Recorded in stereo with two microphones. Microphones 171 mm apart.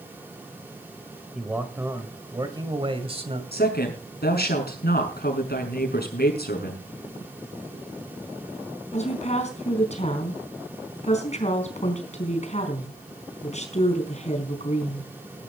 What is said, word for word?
He walked on, working away the snow. Second, thou shalt not covet thy neighbor's maidservant. As we passed through the town, Cousin Charles pointed to the academy, which stood at the head of a green.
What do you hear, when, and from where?
1.4 s a man speaking: 5° right (ahead or behind), 1.9 m; by 3.4 s 40° right (ahead or behind), 2.5 m
3.5 s a woman speaking: 70° left (ahead or behind), 5.5 m
8.9 s a woman speaking: 40° left (ahead or behind), 4 m